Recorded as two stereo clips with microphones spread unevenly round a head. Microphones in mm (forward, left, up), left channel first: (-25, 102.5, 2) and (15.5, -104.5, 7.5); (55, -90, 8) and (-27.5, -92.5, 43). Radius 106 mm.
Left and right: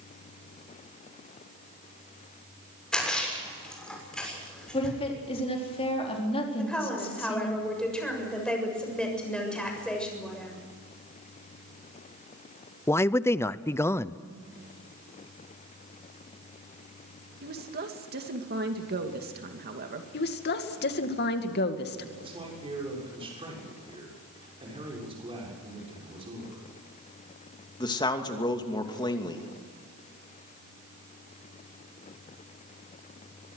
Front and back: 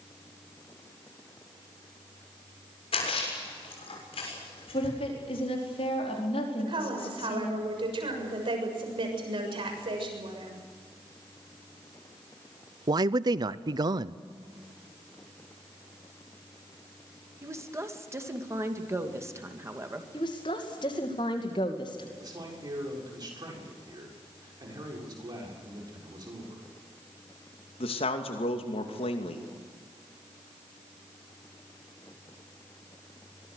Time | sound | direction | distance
2.9 | a splash | 15° left | 7 m
4.7 | a woman speaking | 35° left | 4 m
6.6 | a woman speaking | 175° right | 7 m
12.9 | a man speaking | straight behind | 0.6 m
17.4 | a woman speaking | 125° right | 2.5 m
20.1 | a woman speaking | 55° left | 2.5 m
22.2 | a man speaking | 145° right | 7 m
27.8 | a man speaking | 30° left | 2.5 m